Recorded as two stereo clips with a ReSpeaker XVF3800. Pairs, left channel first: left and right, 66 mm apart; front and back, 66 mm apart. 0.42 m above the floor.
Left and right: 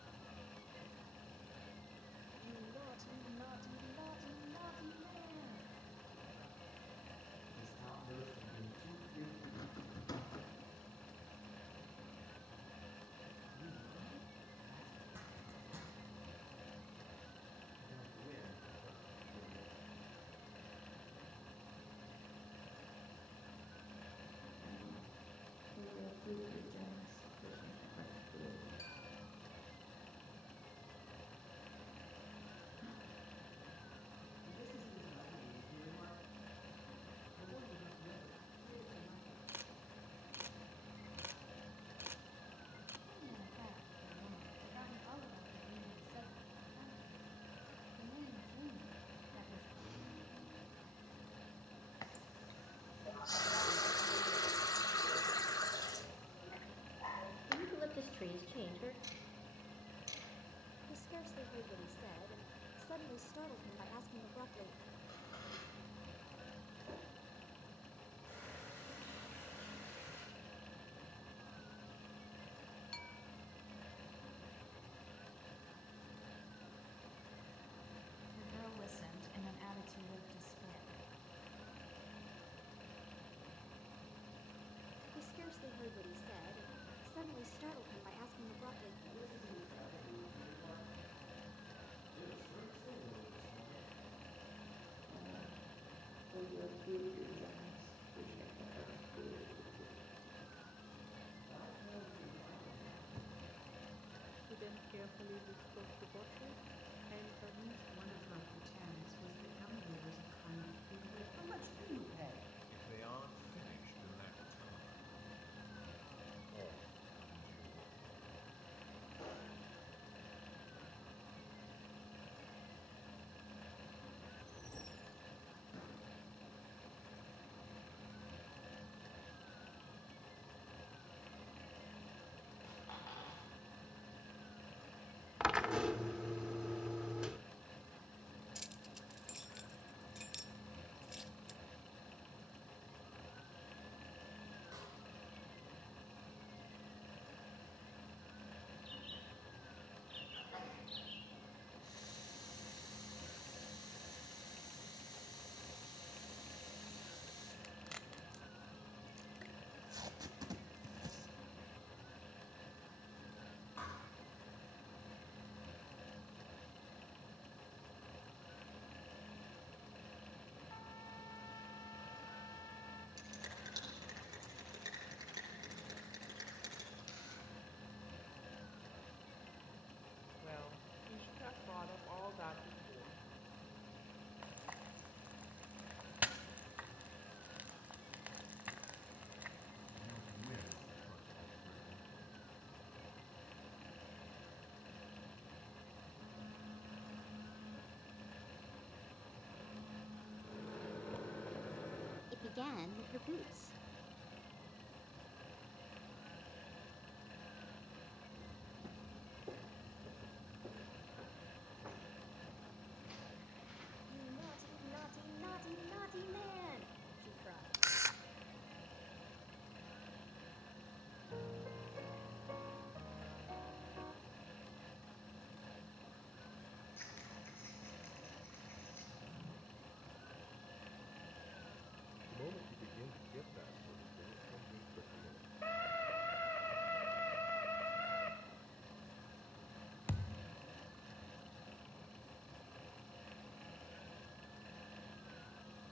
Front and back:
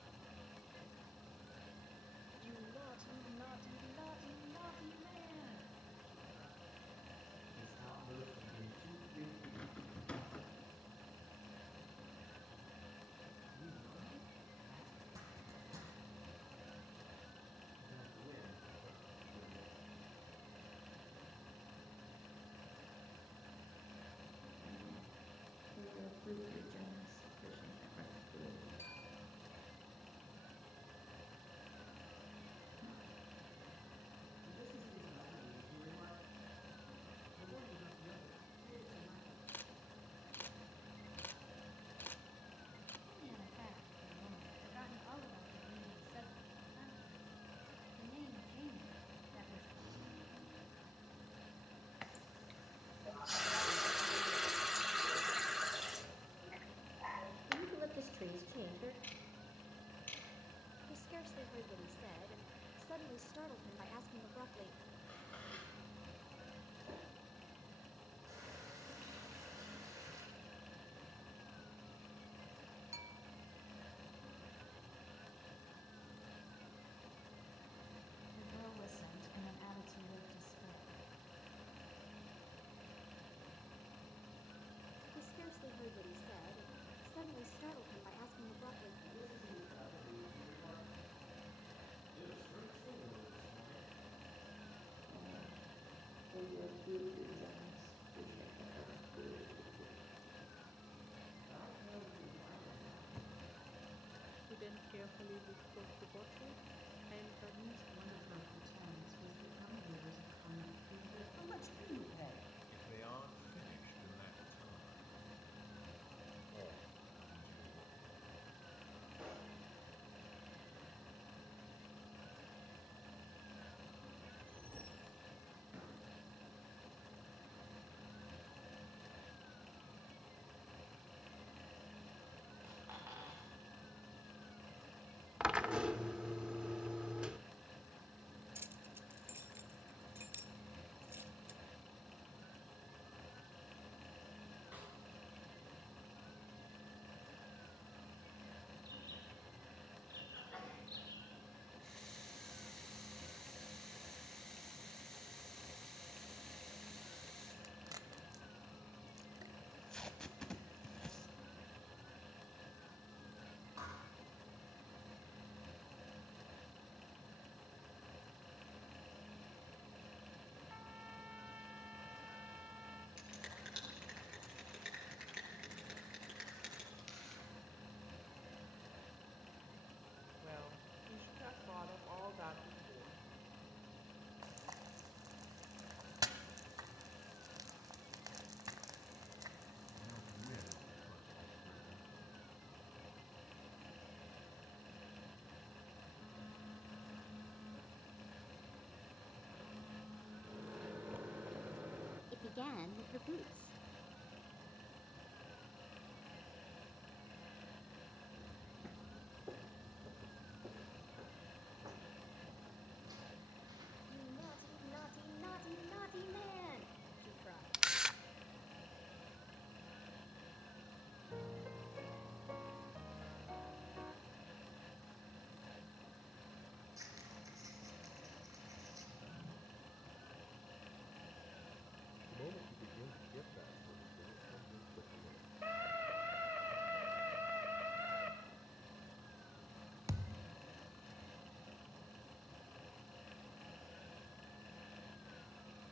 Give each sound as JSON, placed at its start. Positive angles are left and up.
{"t": 2.4, "sound": "a woman speaking", "azimuth_deg": -110, "distance_m": 1.2}
{"t": 7.6, "sound": "a man speaking", "azimuth_deg": 115, "distance_m": 9.5}
{"t": 9.4, "sound": "a rattle", "azimuth_deg": 75, "distance_m": 1.9}
{"t": 13.5, "sound": "a man speaking", "azimuth_deg": -95, "distance_m": 5.0}
{"t": 15.0, "sound": "a zipper", "azimuth_deg": -150, "distance_m": 7.5}
{"t": 17.8, "sound": "a man speaking", "azimuth_deg": -155, "distance_m": 9.0}
{"t": 24.6, "sound": "a woman speaking", "azimuth_deg": 85, "distance_m": 5.0}
{"t": 28.8, "sound": "a bell", "azimuth_deg": 50, "distance_m": 7.0}
{"t": 32.8, "sound": "a gasp", "azimuth_deg": 180, "distance_m": 7.5}
{"t": 34.5, "sound": "a man speaking", "azimuth_deg": 130, "distance_m": 3.5}
{"t": 37.4, "sound": "a man speaking", "azimuth_deg": 85, "distance_m": 5.5}
{"t": 39.5, "sound": "a camera shutter", "azimuth_deg": -50, "distance_m": 0.7}
{"t": 43.1, "sound": "a woman speaking", "azimuth_deg": -100, "distance_m": 3.0}
{"t": 49.8, "sound": "a rattle", "azimuth_deg": -170, "distance_m": 4.0}
{"t": 52.0, "sound": "a running tap", "azimuth_deg": 95, "distance_m": 1.3}
{"t": 57.5, "sound": "a woman speaking", "azimuth_deg": 150, "distance_m": 1.9}
{"t": 59.0, "sound": "ticking", "azimuth_deg": -65, "distance_m": 3.0}
{"t": 60.9, "sound": "a woman speaking", "azimuth_deg": 85, "distance_m": 1.2}
{"t": 65.0, "sound": "dishes clattering", "azimuth_deg": 70, "distance_m": 4.0}
{"t": 66.8, "sound": "a door slam", "azimuth_deg": -140, "distance_m": 9.0}
{"t": 68.3, "sound": "a running tap", "azimuth_deg": 145, "distance_m": 10.0}
{"t": 72.9, "sound": "a bell", "azimuth_deg": 165, "distance_m": 0.6}
{"t": 78.4, "sound": "a woman speaking", "azimuth_deg": 10, "distance_m": 3.0}
{"t": 85.2, "sound": "a woman speaking", "azimuth_deg": -5, "distance_m": 1.5}
{"t": 89.0, "sound": "a man speaking", "azimuth_deg": 80, "distance_m": 8.5}
{"t": 95.1, "sound": "a woman speaking", "azimuth_deg": -145, "distance_m": 9.5}
{"t": 101.5, "sound": "a man speaking", "azimuth_deg": 110, "distance_m": 9.5}
{"t": 103.1, "sound": "a whoosh", "azimuth_deg": -90, "distance_m": 2.5}
{"t": 104.5, "sound": "a woman speaking", "azimuth_deg": -95, "distance_m": 0.9}
{"t": 107.9, "sound": "a woman speaking", "azimuth_deg": 180, "distance_m": 5.5}
{"t": 111.4, "sound": "a man speaking", "azimuth_deg": -35, "distance_m": 3.0}
{"t": 112.7, "sound": "a man speaking", "azimuth_deg": 45, "distance_m": 2.0}
{"t": 119.2, "sound": "a gunshot", "azimuth_deg": 105, "distance_m": 6.5}
{"t": 124.4, "sound": "a whoosh", "azimuth_deg": 25, "distance_m": 0.9}
{"t": 125.7, "sound": "a door slam", "azimuth_deg": 115, "distance_m": 7.0}
{"t": 132.6, "sound": "a dropped coin", "azimuth_deg": 125, "distance_m": 9.5}
{"t": 135.4, "sound": "a drill", "azimuth_deg": -135, "distance_m": 0.8}
{"t": 138.6, "sound": "keys jangling", "azimuth_deg": -165, "distance_m": 0.6}
{"t": 144.7, "sound": "a snare drum", "azimuth_deg": -115, "distance_m": 5.5}
{"t": 148.8, "sound": "a bird", "azimuth_deg": 165, "distance_m": 3.0}
{"t": 150.3, "sound": "a sneeze", "azimuth_deg": 75, "distance_m": 5.0}
{"t": 151.8, "sound": "a running tap", "azimuth_deg": 80, "distance_m": 4.0}
{"t": 157.6, "sound": "a crack", "azimuth_deg": 170, "distance_m": 1.2}
{"t": 159.6, "sound": "tape being pulled", "azimuth_deg": -80, "distance_m": 1.6}
{"t": 163.8, "sound": "a thud", "azimuth_deg": 145, "distance_m": 8.0}
{"t": 170.7, "sound": "a trumpet", "azimuth_deg": 110, "distance_m": 1.1}
{"t": 173.2, "sound": "a finger snap", "azimuth_deg": -100, "distance_m": 7.5}
{"t": 177.0, "sound": "a camera shutter", "azimuth_deg": 85, "distance_m": 6.5}
{"t": 180.4, "sound": "a woman speaking", "azimuth_deg": 145, "distance_m": 1.5}
{"t": 184.4, "sound": "frying", "azimuth_deg": -155, "distance_m": 1.0}
{"t": 190.0, "sound": "a man speaking", "azimuth_deg": 45, "distance_m": 3.0}
{"t": 196.2, "sound": "a phone buzzing", "azimuth_deg": -95, "distance_m": 7.0}
{"t": 200.4, "sound": "a microwave", "azimuth_deg": 135, "distance_m": 1.3}
{"t": 202.3, "sound": "a woman speaking", "azimuth_deg": -5, "distance_m": 0.8}
{"t": 208.4, "sound": "footsteps", "azimuth_deg": -80, "distance_m": 1.5}
{"t": 214.1, "sound": "a woman speaking", "azimuth_deg": -50, "distance_m": 1.8}
{"t": 217.7, "sound": "a camera shutter", "azimuth_deg": -105, "distance_m": 0.6}
{"t": 221.3, "sound": "a piano", "azimuth_deg": -115, "distance_m": 0.7}
{"t": 227.0, "sound": "scissors", "azimuth_deg": 145, "distance_m": 4.5}
{"t": 229.1, "sound": "a drawer", "azimuth_deg": -130, "distance_m": 2.5}
{"t": 232.3, "sound": "a man speaking", "azimuth_deg": 10, "distance_m": 1.1}
{"t": 235.6, "sound": "a scream", "azimuth_deg": 130, "distance_m": 1.6}
{"t": 240.1, "sound": "a thud", "azimuth_deg": 150, "distance_m": 1.3}